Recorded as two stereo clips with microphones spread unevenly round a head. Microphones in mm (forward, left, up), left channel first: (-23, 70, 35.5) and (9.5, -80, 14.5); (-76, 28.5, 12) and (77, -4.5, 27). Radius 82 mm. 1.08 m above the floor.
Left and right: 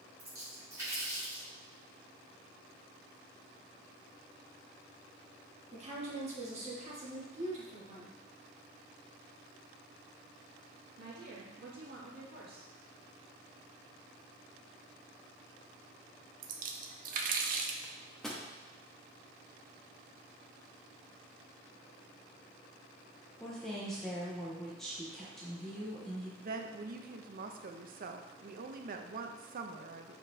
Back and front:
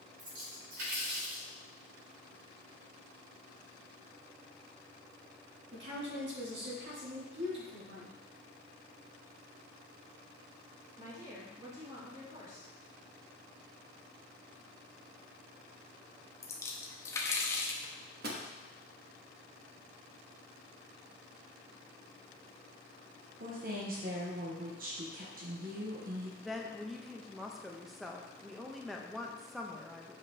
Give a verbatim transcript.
The countenance was a surpassingly beautiful one. My dear, what do you want with your horse? Poor things there were which we kept in view in the event when you came to Moscow yourself. We only met once somewhere, I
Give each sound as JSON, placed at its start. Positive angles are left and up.
{"t": 0.2, "sound": "a splash", "azimuth_deg": -5, "distance_m": 3.5}
{"t": 5.7, "sound": "a woman speaking", "azimuth_deg": -30, "distance_m": 2.5}
{"t": 11.0, "sound": "a woman speaking", "azimuth_deg": -80, "distance_m": 2.5}
{"t": 16.4, "sound": "a splash", "azimuth_deg": -115, "distance_m": 0.7}
{"t": 17.8, "sound": "a microwave", "azimuth_deg": 15, "distance_m": 1.0}
{"t": 23.4, "sound": "a woman speaking", "azimuth_deg": 10, "distance_m": 1.0}
{"t": 26.4, "sound": "a woman speaking", "azimuth_deg": -100, "distance_m": 0.8}